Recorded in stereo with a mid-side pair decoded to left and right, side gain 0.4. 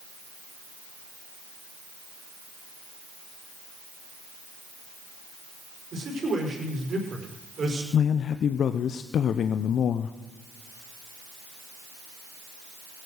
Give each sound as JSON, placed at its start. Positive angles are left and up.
{"t": 5.9, "sound": "a man speaking", "azimuth_deg": -50, "distance_m": 5.0}
{"t": 7.9, "sound": "a man speaking", "azimuth_deg": 65, "distance_m": 0.6}